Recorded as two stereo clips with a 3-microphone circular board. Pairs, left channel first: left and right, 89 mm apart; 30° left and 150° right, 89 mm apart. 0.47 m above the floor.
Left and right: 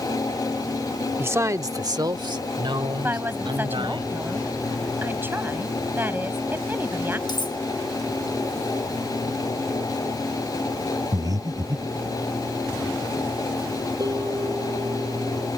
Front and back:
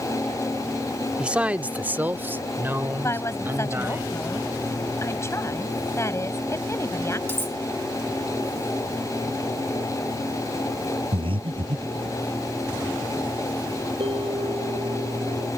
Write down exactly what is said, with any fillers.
Besides the sylphs, gnomes, if I wasn't undying. Such an old gnome, I'd try. That is, if anybody asks.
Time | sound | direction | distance
1.2 | a man speaking | 90° right | ?
3.0 | a woman speaking | 25° right | ?
7.3 | cutlery clinking | 90° left | ?
11.1 | breathing | 140° right | ?
14.0 | a bell | 140° right | ?